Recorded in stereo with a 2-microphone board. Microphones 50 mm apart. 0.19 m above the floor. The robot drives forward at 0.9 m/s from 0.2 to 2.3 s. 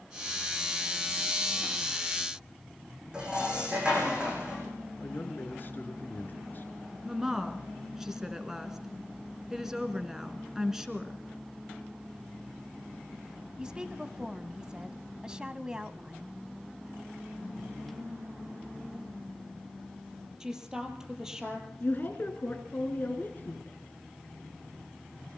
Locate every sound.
3.1 s dishes clattering: 20° right (ahead or behind), 8 m
5.0 s a man speaking: 40° left (ahead or behind), 3 m
7.0 s a woman speaking: 10° right (ahead or behind), 2.5 m
13.6 s a woman speaking: 15° right (ahead or behind), 1.0 m
20.4 s a woman speaking: 10° right (ahead or behind), 4 m
21.8 s a woman speaking: 40° left (ahead or behind), 2.5 m